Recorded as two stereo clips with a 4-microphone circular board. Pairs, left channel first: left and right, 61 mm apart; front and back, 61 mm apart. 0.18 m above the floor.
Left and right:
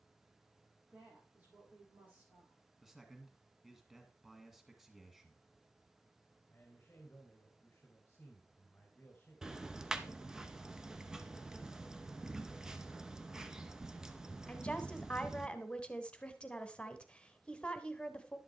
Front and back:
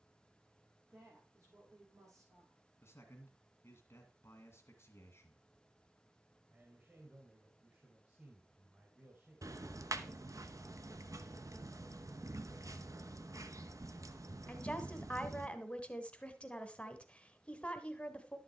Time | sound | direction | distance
0.9 | a woman speaking | 155° right | 8.5 m
2.8 | a man speaking | 5° right | 2.0 m
6.5 | a man speaking | 145° left | 2 m
9.4 | ticking | 170° right | 0.8 m
14.5 | a woman speaking | 40° left | 1.1 m